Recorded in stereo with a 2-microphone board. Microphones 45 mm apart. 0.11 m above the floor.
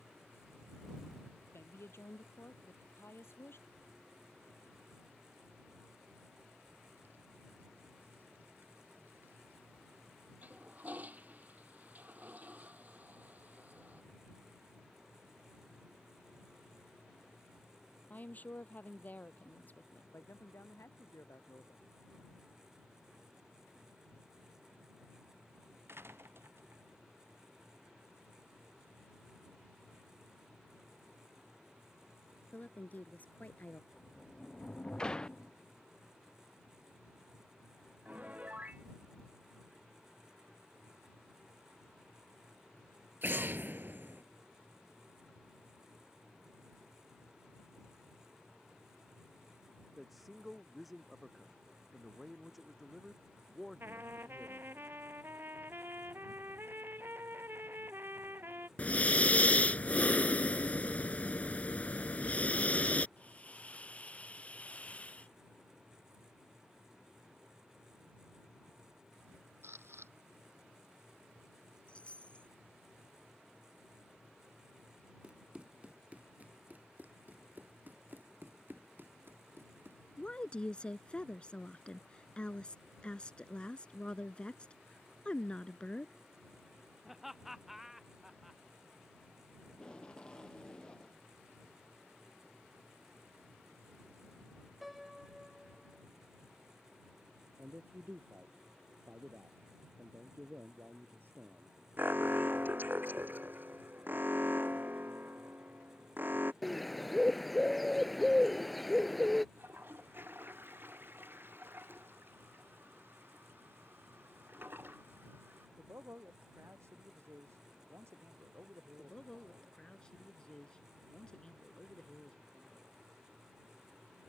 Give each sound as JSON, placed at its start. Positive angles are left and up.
{"t": 1.5, "sound": "a woman speaking", "side_deg": 65}
{"t": 3.7, "sound": "a child speaking", "side_deg": -50}
{"t": 10.4, "sound": "a toilet flushing", "side_deg": -40}
{"t": 18.1, "sound": "a woman speaking", "side_deg": 40}
{"t": 20.1, "sound": "a man speaking", "side_deg": 70}
{"t": 25.9, "sound": "a door slam", "side_deg": -60}
{"t": 32.5, "sound": "a woman speaking", "side_deg": 40}
{"t": 33.9, "sound": "a sliding door", "side_deg": 20}
{"t": 38.0, "sound": "a piano", "side_deg": -35}
{"t": 43.2, "sound": "an explosion", "side_deg": -50}
{"t": 50.0, "sound": "a man speaking", "side_deg": 0}
{"t": 53.8, "sound": "a trumpet", "side_deg": -60}
{"t": 58.8, "sound": "breathing", "side_deg": 35}
{"t": 63.2, "sound": "a hiss", "side_deg": 30}
{"t": 69.6, "sound": "a camera shutter", "side_deg": -65}
{"t": 71.9, "sound": "a chime", "side_deg": 25}
{"t": 75.2, "sound": "running footsteps", "side_deg": -25}
{"t": 80.2, "sound": "a woman speaking", "side_deg": 25}
{"t": 87.0, "sound": "laughter", "side_deg": -5}
{"t": 89.7, "sound": "tape being pulled", "side_deg": 20}
{"t": 94.8, "sound": "a piano", "side_deg": -5}
{"t": 97.6, "sound": "a man speaking", "side_deg": -55}
{"t": 102.0, "sound": "an alarm", "side_deg": -45}
{"t": 106.6, "sound": "a bird", "side_deg": 0}
{"t": 109.5, "sound": "a toilet flushing", "side_deg": -50}
{"t": 115.8, "sound": "a man speaking", "side_deg": -75}
{"t": 119.0, "sound": "a man speaking", "side_deg": 20}